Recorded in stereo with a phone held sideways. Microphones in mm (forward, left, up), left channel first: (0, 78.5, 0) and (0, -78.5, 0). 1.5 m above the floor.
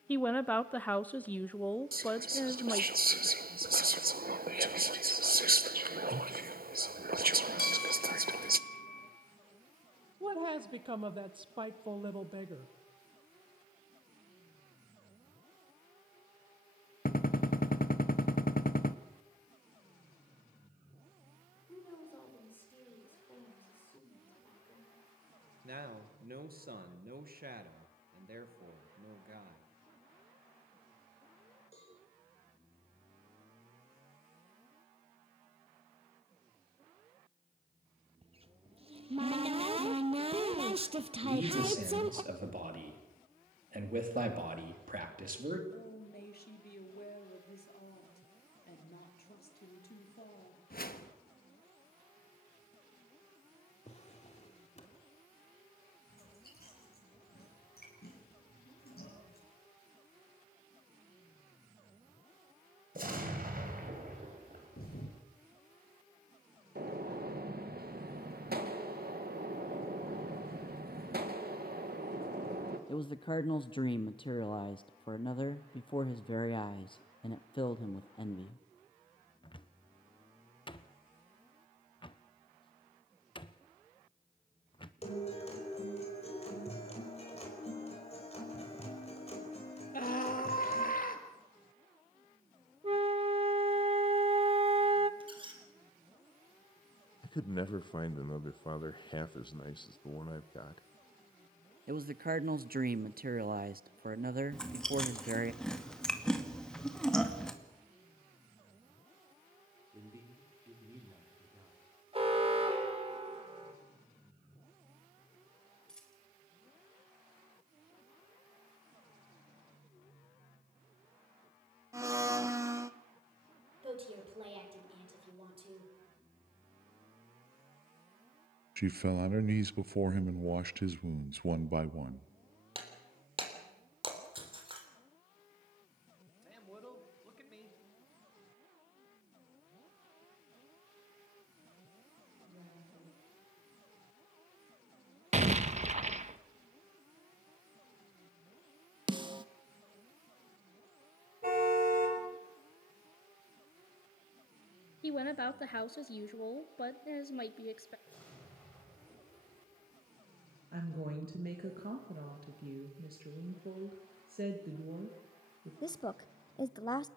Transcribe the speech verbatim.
He went about the house as usual, but as might... What has become of that spiteful little beggar? Now, no sun, no shadow, and therefore no God. Lead the sins of the body, and with thy body practice virtue. Oh, may she be aware of his art, and not trust him too far. It was the cardinal's dream materialized for another before his very eyes, and it filled him with envy. I could never find another father half as nice as the one I've got. It was the cardinal's dream materialized for another before his very... Go to your play acting aunt if you want to. She fell on her knees before him and washed his wounds one by one. Sam Woodle, look at me. He went about the house as usual, but as might be expected. I'm going to make a confidant of you, Mister Wingfold, said the dwarf. This book is the last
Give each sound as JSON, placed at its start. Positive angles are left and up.
{"t": 0.1, "sound": "a woman speaking", "side_deg": 10, "distance_m": 0.6}
{"t": 1.9, "sound": "whispering", "side_deg": -70, "distance_m": 0.9}
{"t": 7.6, "sound": "a bell", "side_deg": 75, "distance_m": 3.0}
{"t": 10.2, "sound": "a woman speaking", "side_deg": -30, "distance_m": 1.3}
{"t": 17.1, "sound": "a gunshot", "side_deg": 65, "distance_m": 0.8}
{"t": 21.7, "sound": "a woman speaking", "side_deg": 15, "distance_m": 5.0}
{"t": 25.6, "sound": "a man speaking", "side_deg": -70, "distance_m": 1.9}
{"t": 31.7, "sound": "a cowbell", "side_deg": 45, "distance_m": 7.5}
{"t": 38.2, "sound": "a cupboard door", "side_deg": -40, "distance_m": 0.8}
{"t": 41.2, "sound": "a man speaking", "side_deg": -60, "distance_m": 3.5}
{"t": 45.7, "sound": "a woman speaking", "side_deg": 80, "distance_m": 3.0}
{"t": 50.7, "sound": "a whoosh", "side_deg": 70, "distance_m": 1.4}
{"t": 53.9, "sound": "a drawer", "side_deg": 45, "distance_m": 2.5}
{"t": 56.1, "sound": "chewing", "side_deg": 85, "distance_m": 9.5}
{"t": 63.0, "sound": "an explosion", "side_deg": -65, "distance_m": 4.0}
{"t": 64.7, "sound": "a thud", "side_deg": 75, "distance_m": 7.5}
{"t": 66.8, "sound": "a gunshot", "side_deg": -80, "distance_m": 2.0}
{"t": 72.9, "sound": "a man speaking", "side_deg": 30, "distance_m": 0.6}
{"t": 79.4, "sound": "a cupboard door", "side_deg": 35, "distance_m": 0.8}
{"t": 85.0, "sound": "a guitar", "side_deg": 40, "distance_m": 5.0}
{"t": 89.9, "sound": "a scream", "side_deg": 65, "distance_m": 2.0}
{"t": 92.8, "sound": "a flute", "side_deg": -40, "distance_m": 1.0}
{"t": 95.2, "sound": "a squeak", "side_deg": -30, "distance_m": 3.5}
{"t": 97.2, "sound": "a man speaking", "side_deg": 30, "distance_m": 0.7}
{"t": 101.9, "sound": "a man speaking", "side_deg": -70, "distance_m": 0.7}
{"t": 104.5, "sound": "chewing", "side_deg": 5, "distance_m": 2.0}
{"t": 109.9, "sound": "a man speaking", "side_deg": -20, "distance_m": 4.0}
{"t": 112.1, "sound": "an alarm", "side_deg": -40, "distance_m": 5.0}
{"t": 115.9, "sound": "a dropped coin", "side_deg": 5, "distance_m": 3.5}
{"t": 121.9, "sound": "a blender", "side_deg": -20, "distance_m": 1.0}
{"t": 123.8, "sound": "a woman speaking", "side_deg": -40, "distance_m": 5.5}
{"t": 128.8, "sound": "a man speaking", "side_deg": -85, "distance_m": 0.5}
{"t": 132.8, "sound": "breaking glass", "side_deg": -35, "distance_m": 3.5}
{"t": 136.4, "sound": "a man speaking", "side_deg": -5, "distance_m": 3.0}
{"t": 142.4, "sound": "a woman speaking", "side_deg": -45, "distance_m": 6.5}
{"t": 145.3, "sound": "an explosion", "side_deg": -45, "distance_m": 0.9}
{"t": 149.1, "sound": "a snare drum", "side_deg": -30, "distance_m": 0.8}
{"t": 151.4, "sound": "a car horn", "side_deg": -65, "distance_m": 5.0}
{"t": 155.0, "sound": "a woman speaking", "side_deg": 80, "distance_m": 1.0}
{"t": 158.1, "sound": "an explosion", "side_deg": 10, "distance_m": 7.5}
{"t": 160.7, "sound": "a woman speaking", "side_deg": -70, "distance_m": 2.5}
{"t": 165.8, "sound": "a woman speaking", "side_deg": 25, "distance_m": 0.6}